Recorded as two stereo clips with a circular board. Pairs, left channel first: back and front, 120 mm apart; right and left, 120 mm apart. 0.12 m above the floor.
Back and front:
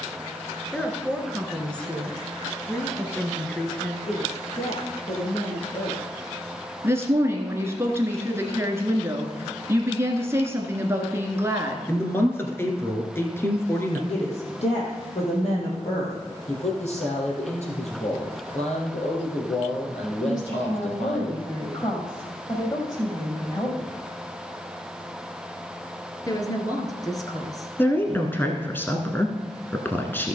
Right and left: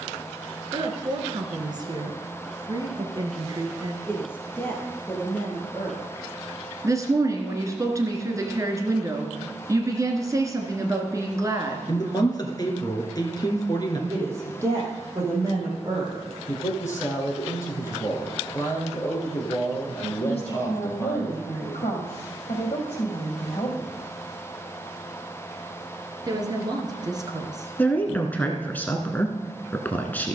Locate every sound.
0.7 s a woman speaking: 105° left, 1.5 m
4.1 s a woman speaking: 160° right, 2.5 m
6.8 s a woman speaking: 50° left, 1.7 m
11.9 s a man speaking: 120° right, 1.6 m
14.1 s a woman speaking: 155° left, 4 m
16.5 s a man speaking: 160° right, 3.5 m
20.2 s a woman speaking: 125° right, 4.5 m
26.2 s a woman speaking: 130° left, 1.7 m
27.8 s a woman speaking: 140° right, 1.1 m